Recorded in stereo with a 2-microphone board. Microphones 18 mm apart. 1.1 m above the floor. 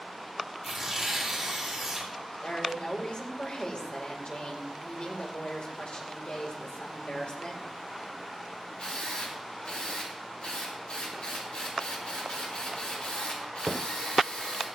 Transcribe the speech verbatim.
There is no reason for haste, said Aunt Jane, meeting the lawyer's questioning gaze with some embarrassment.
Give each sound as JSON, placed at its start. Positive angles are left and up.
{"t": 0.6, "sound": "tearing paper", "side_deg": -5, "distance_m": 4.5}
{"t": 2.4, "sound": "a woman speaking", "side_deg": 75, "distance_m": 5.0}
{"t": 8.8, "sound": "a drill", "side_deg": 75, "distance_m": 6.0}